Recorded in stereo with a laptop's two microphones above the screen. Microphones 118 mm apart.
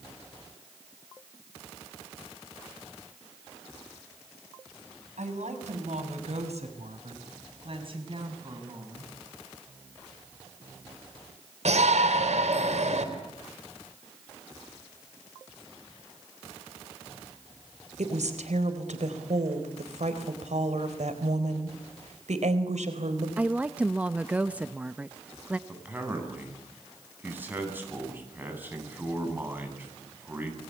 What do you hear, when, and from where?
5.2 s a woman speaking: 80° right, 7 m; by 9.1 s 35° right (ahead or behind), 8.5 m
11.7 s a shout: 70° right (ahead or behind), 3.5 m
18.0 s a woman speaking: 75° right (ahead or behind), 3.5 m
23.4 s a woman speaking: 10° right (ahead or behind), 0.8 m
25.7 s a man speaking: 15° right (ahead or behind), 9 m